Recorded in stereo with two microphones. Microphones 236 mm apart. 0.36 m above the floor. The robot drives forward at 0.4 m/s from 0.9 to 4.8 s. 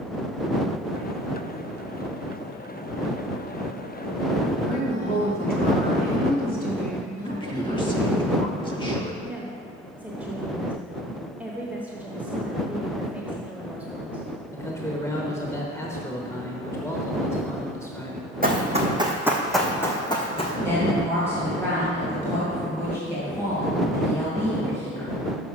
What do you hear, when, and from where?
4.6 s a woman speaking: 40° left (ahead or behind), 2.5 m
7.2 s a man speaking: 20° left (ahead or behind), 1.1 m
9.2 s a woman speaking: 5° right (ahead or behind), 0.9 m
14.5 s a man speaking: 10° left (ahead or behind), 0.8 m
18.4 s running footsteps: 35° right (ahead or behind), 1.0 m; by 20.6 s 25° left (ahead or behind), 1.3 m
20.6 s a woman speaking: 10° left (ahead or behind), 2.5 m